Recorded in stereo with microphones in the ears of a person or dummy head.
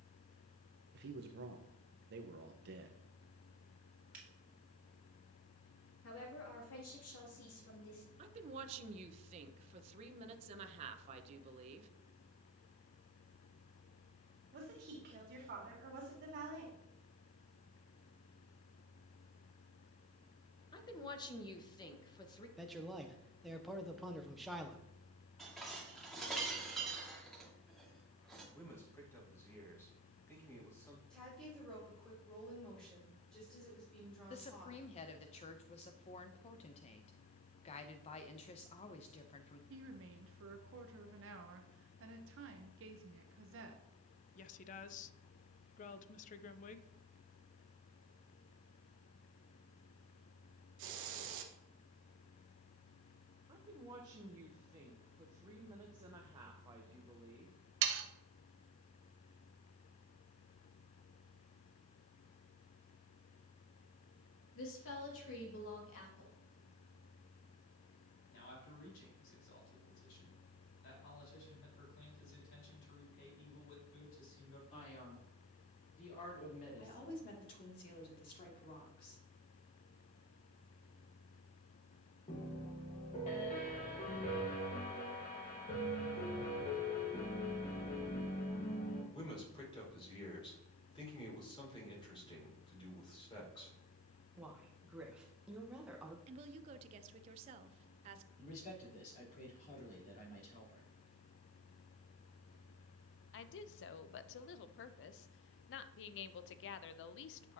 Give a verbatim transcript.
If he was wrong, they were all dead. However, our friendship shall cease from this. I've been watching you think for three minutes and a half, I do believe. Was it he killed your father, or was it the valet? I've been watching you think for three... Bet your life. They are part of the plunder from Shiloh. Wemyss pricked up his ears, thinking it was some... Tad gave the rope a quick rolling motion, just as it was being drawn taut. The supreme head of the church was a foreign potentate, guided by interests always different from... He remained for a quarter of an hour, and at times gazing at Cosette. Yes, he does, growled Mister Grimwig. I've been watching you think for three minutes and a half, I do believe. This fell tree belonged apple. Now, after reaching his exalted position, that politician had proclaimed his intention to repay evil with good to signor Ion, the art of medicine. I always met the twin sailors at the Striped Rocks. Wemyss pricked up his ears, thinking it was something interesting to do with sex. Why, Griff, you're rather out of... And will you go to Guestwick yourself? Asked... In respect of this, I prayed heartily that I might help her. I did so, but to little purpose, not being able to gather the least part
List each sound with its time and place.
0.9 s a man speaking: 50° right (ahead or behind), 1.0 m
4.1 s a finger snap: 10° right (ahead or behind), 3 m
6.0 s a woman speaking: 65° left (ahead or behind), 2.5 m
8.2 s a woman speaking: 35° right (ahead or behind), 1.0 m
14.5 s a woman speaking: 50° right (ahead or behind), 2.5 m
20.7 s a woman speaking: 25° left (ahead or behind), 1.2 m
22.6 s a man speaking: centre (ahead or behind), 0.7 m
25.4 s dishes clattering: 5° left (ahead or behind), 2 m
28.5 s a man speaking: 10° left (ahead or behind), 2.0 m
31.1 s a woman speaking: 5° left (ahead or behind), 4.5 m
34.3 s a woman speaking: 25° left (ahead or behind), 0.7 m
39.7 s a woman speaking: 65° right (ahead or behind), 1.0 m
44.4 s a woman speaking: 40° left (ahead or behind), 0.5 m
50.8 s a hiss: 75° right (ahead or behind), 1.2 m
53.5 s a woman speaking: 25° right (ahead or behind), 1.0 m
57.8 s sawing: 60° right (ahead or behind), 1.0 m
64.5 s a woman speaking: 80° left, 2.5 m
68.3 s a man speaking: 70° left (ahead or behind), 4 m
74.7 s a man speaking: 45° left (ahead or behind), 3 m
76.8 s a woman speaking: 55° left (ahead or behind), 2.5 m
82.3 s a piano: 30° left (ahead or behind), 1.5 m
89.1 s a man speaking: 30° left (ahead or behind), 4.5 m
94.4 s a woman speaking: 10° right (ahead or behind), 1.2 m
96.3 s a woman speaking: 40° right (ahead or behind), 0.7 m
98.4 s a man speaking: 45° left (ahead or behind), 3.5 m
103.3 s a woman speaking: 70° left (ahead or behind), 0.6 m